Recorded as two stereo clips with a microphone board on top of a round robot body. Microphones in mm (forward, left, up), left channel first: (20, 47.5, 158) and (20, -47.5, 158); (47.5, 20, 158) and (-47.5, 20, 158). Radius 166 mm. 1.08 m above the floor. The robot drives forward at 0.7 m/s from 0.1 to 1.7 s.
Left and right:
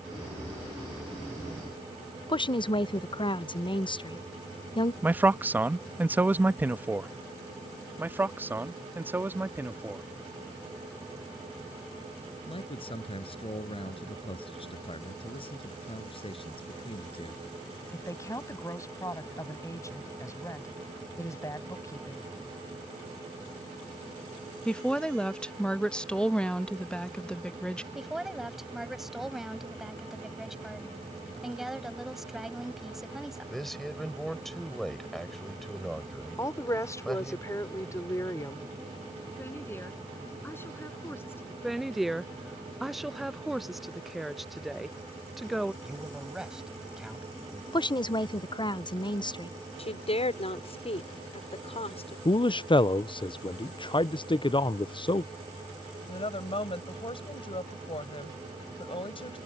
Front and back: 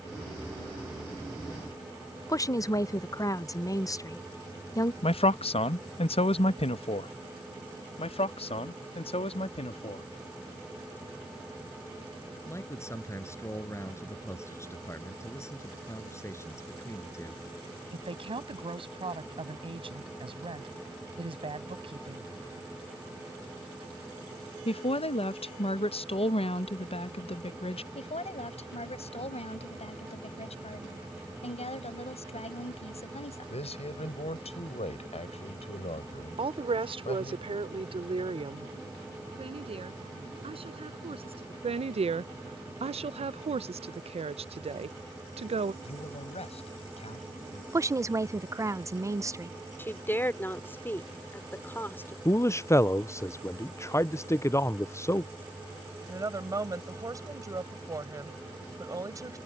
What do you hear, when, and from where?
2.3 s a woman speaking: 55° left
5.0 s a man speaking: 20° right
8.0 s a man speaking: 20° right
12.5 s a man speaking: 60° left
17.9 s a woman speaking: 150° left
24.6 s a woman speaking: 10° left
27.9 s a woman speaking: 5° right
33.5 s a man speaking: straight ahead
36.4 s a woman speaking: 150° left
39.4 s a woman speaking: 160° left
41.6 s a woman speaking: straight behind
45.8 s a man speaking: 5° right
47.7 s a woman speaking: 125° left
49.8 s a woman speaking: 70° left
52.2 s a man speaking: 60° left
56.1 s a woman speaking: 125° left